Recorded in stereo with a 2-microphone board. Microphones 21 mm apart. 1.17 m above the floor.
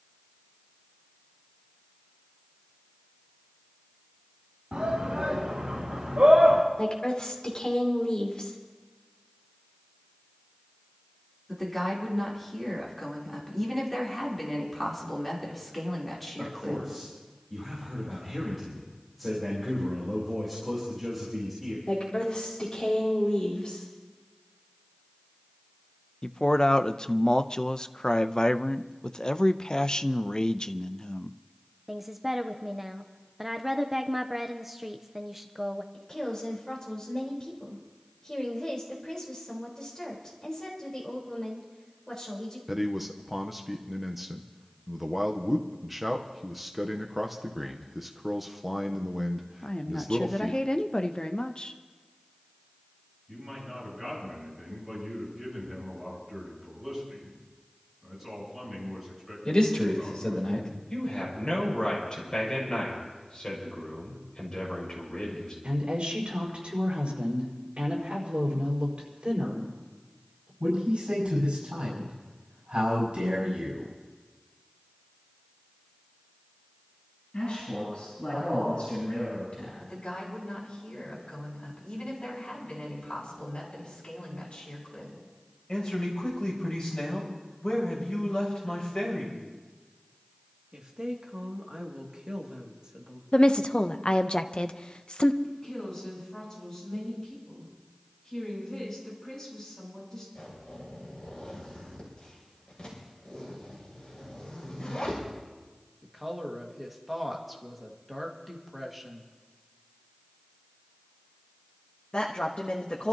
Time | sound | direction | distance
4.7 | a shout | 80° right | 3.5 m
6.8 | a woman speaking | 45° left (ahead or behind) | 3 m
11.5 | a woman speaking | 5° left (ahead or behind) | 3.5 m
16.4 | a man speaking | 5° right (ahead or behind) | 3.5 m
21.9 | a woman speaking | 40° left (ahead or behind) | 4 m
26.2 | a man speaking | 35° left (ahead or behind) | 0.5 m
31.9 | a woman speaking | 15° right (ahead or behind) | 0.7 m
35.9 | a woman speaking | 30° left (ahead or behind) | 4 m
42.7 | a man speaking | 5° right (ahead or behind) | 0.8 m
49.6 | a woman speaking | 45° left (ahead or behind) | 0.6 m
53.3 | a man speaking | 5° right (ahead or behind) | 9.5 m
59.5 | a man speaking | 40° left (ahead or behind) | 3.5 m
60.9 | a man speaking | 35° left (ahead or behind) | 6 m
65.6 | a woman speaking | 65° right (ahead or behind) | 5 m
70.6 | a man speaking | 65° right (ahead or behind) | 6.5 m
77.3 | a man speaking | 55° left (ahead or behind) | 9 m
79.8 | a woman speaking | 50° left (ahead or behind) | 6.5 m
85.7 | a man speaking | 40° left (ahead or behind) | 7.5 m
90.7 | a woman speaking | 45° right (ahead or behind) | 2.5 m
93.3 | a woman speaking | 55° left (ahead or behind) | 0.7 m
95.4 | a woman speaking | 25° left (ahead or behind) | 7.5 m
100.3 | a zipper | 40° left (ahead or behind) | 7 m
106.0 | a woman speaking | 5° right (ahead or behind) | 1.9 m
112.1 | a man speaking | 80° left | 1.1 m